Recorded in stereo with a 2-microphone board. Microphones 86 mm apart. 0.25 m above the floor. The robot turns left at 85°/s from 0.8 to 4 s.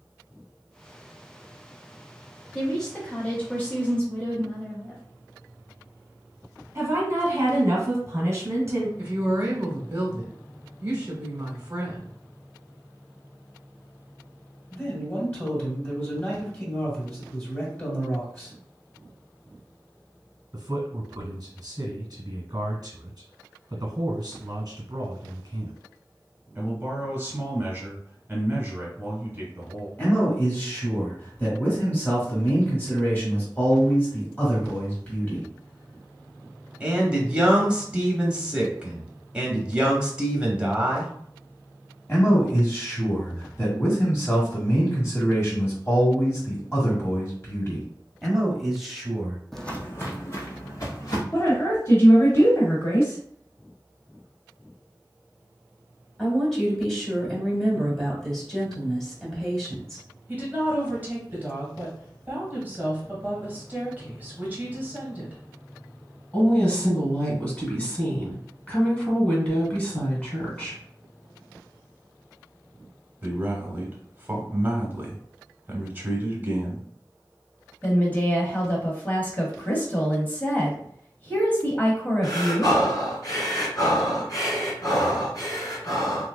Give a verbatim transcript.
They reached the cottage where Susan's widowed mother lived. Have I not had enough of punishment and... If you are able to build it, you should be my friend. Then one told him there was a knight of King Arthur's that was wrecked on the rocks. The foot were put into the city to be a guard to it, but the horse lodged abroad in the camp. And will borrow a small measure and measure it while you dig the hole. Emo is sure that with himself the main consideration was always the other boy's beauty. And did young Stephen sicken? And did young Stephen die? Emo is sure that with himself the main consideration was always the other boy's beauty. Emo is sure. What on earth did you ever do to her, Grace? I want you to be sure and remember about this gentleness and patience. He did not overtake the dog, but found himself above a staircase, which he descended. Only a single light was to be seen, coming from a window beside a church. They rallied, fought madly, and retreated again. Then Medea held up a flask of crystal and said, "Here is the ichor of youth."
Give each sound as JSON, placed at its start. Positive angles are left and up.
{"t": 2.5, "sound": "a woman speaking", "side_deg": 0, "distance_m": 1.1}
{"t": 6.8, "sound": "a woman speaking", "side_deg": -30, "distance_m": 1.5}
{"t": 9.0, "sound": "a woman speaking", "side_deg": -20, "distance_m": 1.0}
{"t": 14.7, "sound": "a man speaking", "side_deg": 25, "distance_m": 1.7}
{"t": 20.5, "sound": "a man speaking", "side_deg": -40, "distance_m": 1.3}
{"t": 26.6, "sound": "a man speaking", "side_deg": -25, "distance_m": 1.4}
{"t": 30.0, "sound": "a man speaking", "side_deg": 25, "distance_m": 1.7}
{"t": 36.8, "sound": "a man speaking", "side_deg": -15, "distance_m": 1.0}
{"t": 42.1, "sound": "a man speaking", "side_deg": 35, "distance_m": 1.6}
{"t": 48.2, "sound": "a man speaking", "side_deg": 0, "distance_m": 1.0}
{"t": 49.5, "sound": "footsteps", "side_deg": 0, "distance_m": 0.5}
{"t": 51.3, "sound": "a woman speaking", "side_deg": 35, "distance_m": 1.1}
{"t": 56.2, "sound": "a woman speaking", "side_deg": 5, "distance_m": 1.5}
{"t": 60.3, "sound": "a woman speaking", "side_deg": -20, "distance_m": 1.5}
{"t": 66.3, "sound": "a woman speaking", "side_deg": 20, "distance_m": 1.8}
{"t": 73.2, "sound": "a man speaking", "side_deg": -20, "distance_m": 1.0}
{"t": 77.8, "sound": "a woman speaking", "side_deg": 25, "distance_m": 1.0}
{"t": 82.2, "sound": "breathing", "side_deg": 50, "distance_m": 1.3}